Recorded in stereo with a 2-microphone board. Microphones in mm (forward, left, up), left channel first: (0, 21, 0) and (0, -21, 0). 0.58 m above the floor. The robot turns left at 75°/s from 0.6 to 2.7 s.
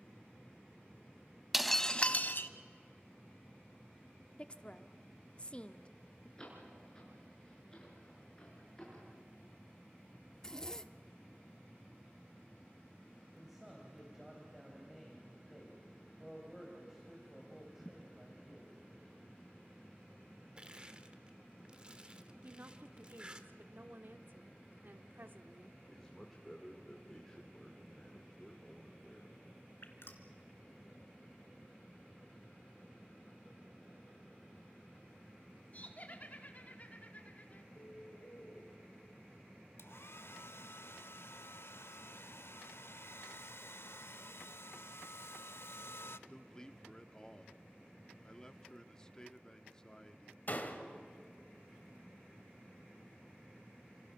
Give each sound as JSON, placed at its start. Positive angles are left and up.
{"t": 1.5, "sound": "breaking glass", "azimuth_deg": -170, "distance_m": 0.9}
{"t": 4.4, "sound": "a woman speaking", "side_deg": 30, "distance_m": 1.0}
{"t": 6.4, "sound": "a door slam", "side_deg": 20, "distance_m": 6.5}
{"t": 10.3, "sound": "a zipper", "side_deg": 15, "distance_m": 0.7}
{"t": 13.3, "sound": "a man speaking", "side_deg": -5, "distance_m": 3.5}
{"t": 17.8, "sound": "a thud", "side_deg": 45, "distance_m": 1.9}
{"t": 20.6, "sound": "crushing", "side_deg": -25, "distance_m": 1.2}
{"t": 22.4, "sound": "a woman speaking", "side_deg": -55, "distance_m": 1.4}
{"t": 25.9, "sound": "a man speaking", "side_deg": 5, "distance_m": 2.0}
{"t": 29.8, "sound": "dripping", "side_deg": 65, "distance_m": 2.0}
{"t": 35.7, "sound": "laughter", "side_deg": 40, "distance_m": 1.6}
{"t": 37.8, "sound": "a bird", "side_deg": 65, "distance_m": 3.0}
{"t": 39.8, "sound": "a hair dryer", "side_deg": 75, "distance_m": 0.7}
{"t": 46.3, "sound": "a man speaking", "side_deg": 20, "distance_m": 1.1}
{"t": 50.5, "sound": "a door slam", "side_deg": 45, "distance_m": 2.0}